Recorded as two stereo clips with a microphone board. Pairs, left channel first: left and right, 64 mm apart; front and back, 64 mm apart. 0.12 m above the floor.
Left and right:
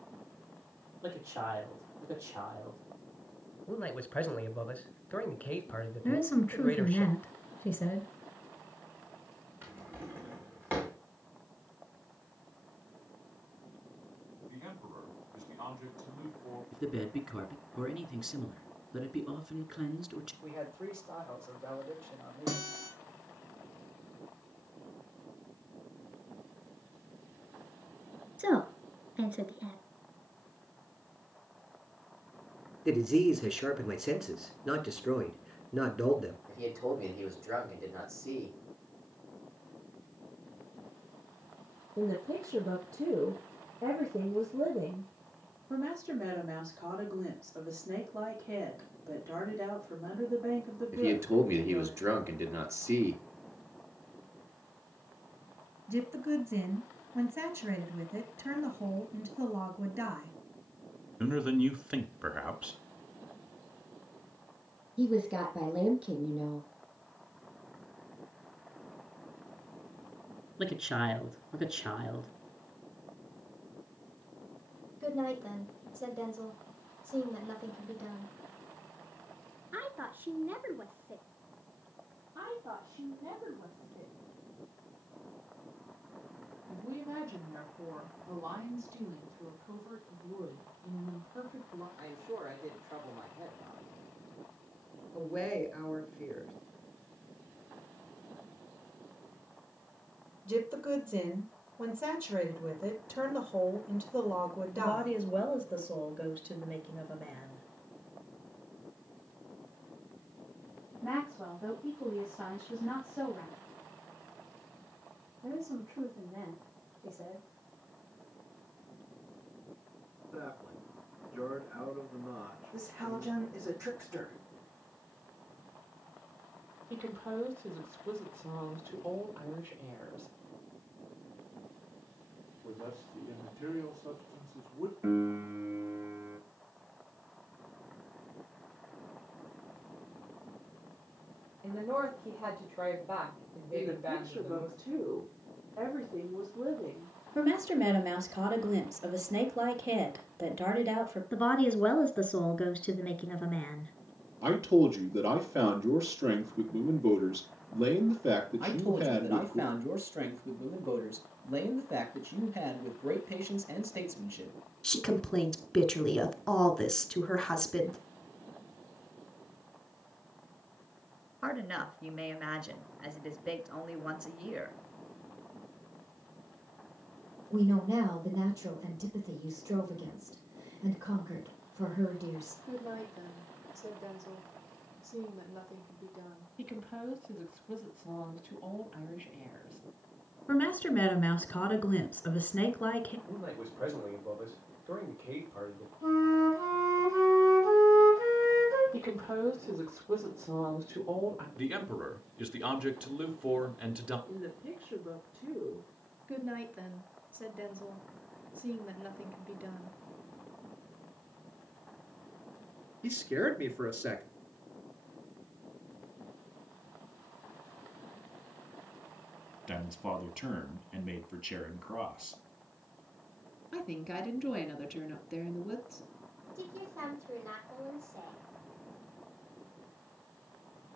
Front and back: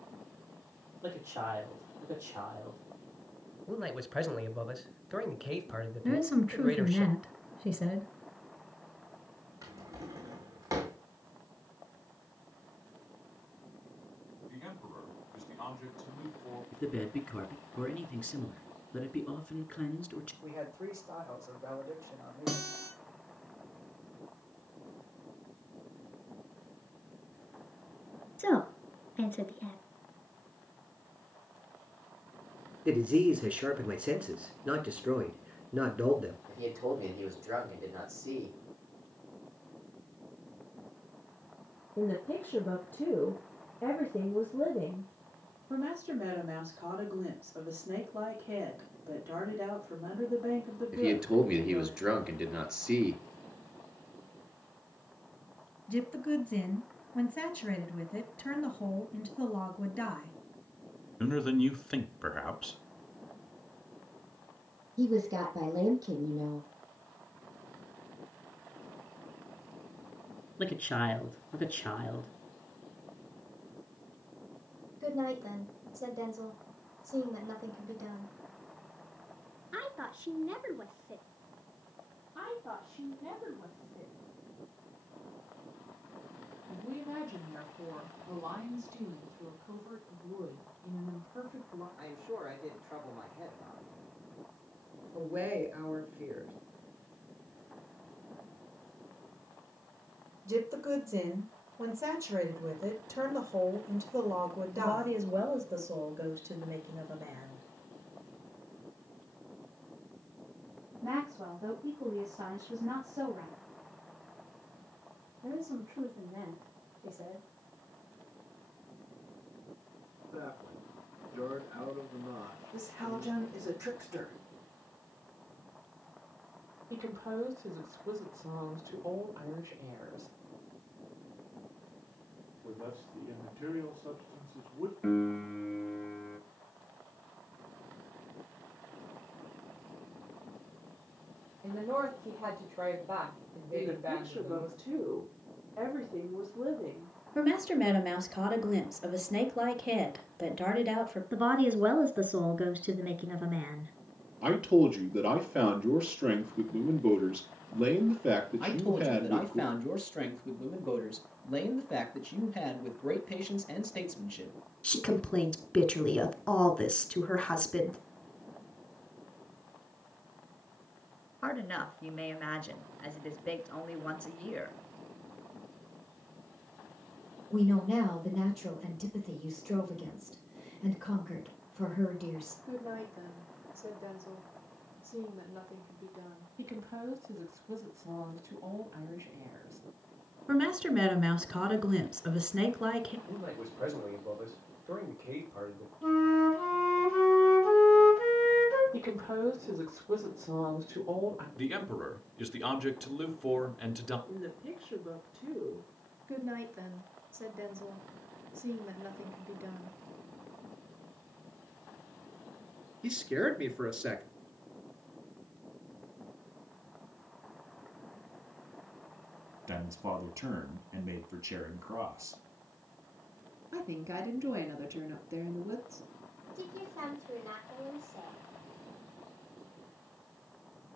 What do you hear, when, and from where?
1.0 s a man speaking: 130° right, 5 m
3.7 s a man speaking: 95° left, 1.1 m
6.0 s a woman speaking: 115° left, 1.4 m
9.6 s a drawer: 145° right, 2 m
14.5 s a man speaking: 90° right, 5 m
16.7 s a man speaking: 25° right, 1.5 m
20.4 s a man speaking: 135° right, 3.5 m
22.5 s a guitar: 95° right, 4 m
28.4 s a woman speaking: 40° right, 1.8 m
32.9 s a man speaking: 155° right, 1.2 m
36.5 s a man speaking: 130° right, 6.5 m
42.0 s a woman speaking: 60° right, 3.5 m
45.7 s a woman speaking: 120° right, 5 m
50.9 s a man speaking: 105° right, 2 m
55.9 s a woman speaking: 60° right, 2 m
61.2 s a man speaking: 55° right, 1.1 m
65.0 s a woman speaking: 165° right, 3.5 m
70.6 s a man speaking: 20° right, 1.6 m
75.0 s a woman speaking: 145° right, 4 m
79.7 s a woman speaking: 120° right, 1.5 m
82.3 s a woman speaking: 100° right, 3 m
86.7 s a woman speaking: 130° right, 3.5 m
92.0 s a man speaking: 100° right, 5 m
95.1 s a woman speaking: 160° right, 1.7 m
100.5 s a woman speaking: 140° right, 4 m
104.8 s a woman speaking: 150° right, 2.5 m
111.0 s a woman speaking: 150° right, 5 m
115.4 s a woman speaking: 130° right, 6 m
120.3 s a man speaking: 155° right, 6.5 m
122.7 s a woman speaking: 130° right, 5.5 m
126.9 s a woman speaking: 140° right, 3 m
132.6 s a man speaking: 120° right, 6 m
135.0 s a piano: 80° right, 0.9 m
141.6 s a woman speaking: 140° right, 3.5 m
143.7 s a woman speaking: 110° right, 4.5 m
147.3 s a woman speaking: 95° right, 2.5 m
151.3 s a woman speaking: 145° left, 1.2 m
154.4 s a man speaking: 110° right, 2 m
158.6 s a man speaking: 70° right, 2.5 m
164.8 s a woman speaking: 25° left, 1.1 m
171.4 s a woman speaking: 35° right, 1.1 m
177.5 s a woman speaking: 85° right, 3 m
182.7 s a woman speaking: 120° right, 5.5 m
186.6 s a woman speaking: 155° right, 3 m
190.5 s a woman speaking: 120° left, 1.2 m
193.3 s a man speaking: 140° right, 3.5 m
196.0 s a flute: 75° right, 4 m
198.9 s a woman speaking: 135° right, 4.5 m
201.6 s a man speaking: 80° right, 1.4 m
204.3 s a woman speaking: 105° right, 1.8 m
206.3 s a woman speaking: 140° right, 2.0 m
213.0 s a man speaking: 110° right, 1.7 m
219.7 s a man speaking: 165° right, 2.5 m
223.7 s a woman speaking: 170° right, 2.5 m
226.6 s a woman speaking: 135° right, 5 m